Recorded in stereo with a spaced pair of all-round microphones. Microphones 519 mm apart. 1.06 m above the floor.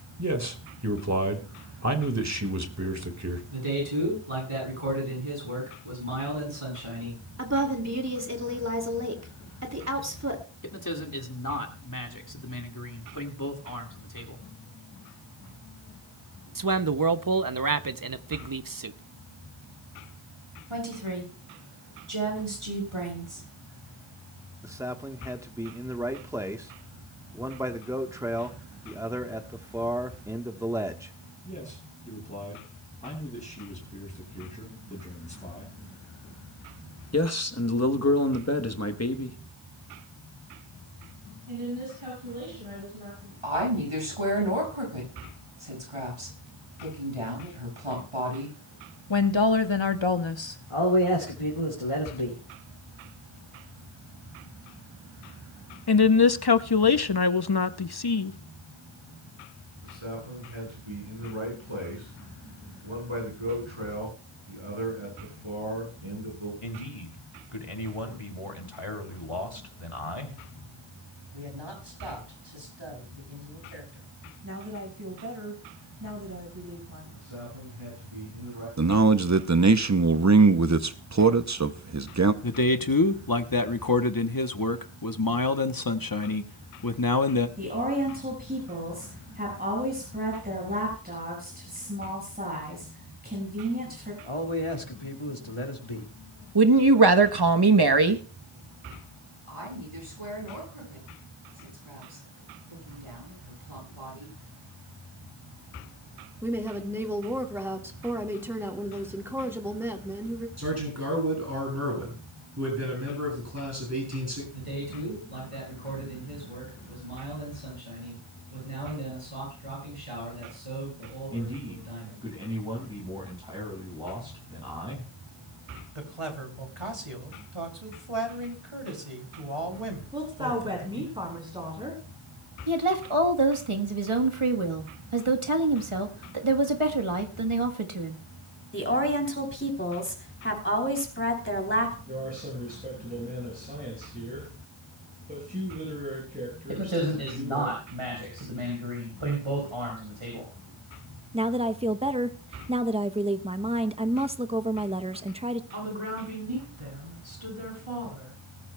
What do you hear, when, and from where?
0.2 s a man speaking: 30° right (ahead or behind), 1.7 m
3.5 s a man speaking: 85° right, 8.5 m
7.4 s a woman speaking: 30° right (ahead or behind), 2.5 m
10.6 s a man speaking: 35° left (ahead or behind), 2 m
16.6 s a man speaking: 40° right (ahead or behind), 0.7 m
20.7 s a woman speaking: 70° right (ahead or behind), 7.5 m
24.6 s a man speaking: 5° right (ahead or behind), 1.2 m
31.4 s a man speaking: 15° left (ahead or behind), 7.5 m
37.1 s a man speaking: 30° left (ahead or behind), 1.1 m
41.5 s a woman speaking: 70° right (ahead or behind), 6.5 m
43.4 s a woman speaking: 85° right, 6 m
49.1 s a woman speaking: 60° left (ahead or behind), 1.2 m
50.7 s a man speaking: 85° left, 2.5 m
55.9 s a woman speaking: 50° left (ahead or behind), 0.7 m
59.8 s a man speaking: 65° right (ahead or behind), 9.5 m
66.6 s a man speaking: 75° left (ahead or behind), 2.5 m
71.3 s a man speaking: 55° right (ahead or behind), 6.5 m
74.4 s a woman speaking: 35° right (ahead or behind), 5 m
77.1 s a man speaking: 85° right, 8 m
78.8 s a man speaking: 35° right (ahead or behind), 0.6 m
82.4 s a man speaking: 40° left (ahead or behind), 0.9 m
87.6 s a woman speaking: 15° right (ahead or behind), 6 m
94.2 s a man speaking: 65° left (ahead or behind), 2.5 m
96.5 s a woman speaking: 45° right (ahead or behind), 1.0 m
99.5 s a woman speaking: 75° right (ahead or behind), 9 m
106.4 s a woman speaking: 5° right (ahead or behind), 1.7 m
110.6 s a man speaking: 30° right (ahead or behind), 8 m
114.5 s a man speaking: 85° right, 9.5 m
121.3 s a man speaking: 10° right (ahead or behind), 6 m
126.0 s a man speaking: 75° right (ahead or behind), 3 m
130.1 s a woman speaking: 10° right (ahead or behind), 5 m
132.7 s a woman speaking: 70° right (ahead or behind), 1.5 m
138.7 s a woman speaking: 25° left (ahead or behind), 3.5 m
142.1 s a man speaking: 15° right (ahead or behind), 5 m
146.7 s a man speaking: 70° right (ahead or behind), 4.5 m
151.3 s a woman speaking: 10° right (ahead or behind), 0.8 m
155.7 s a woman speaking: 70° right (ahead or behind), 9 m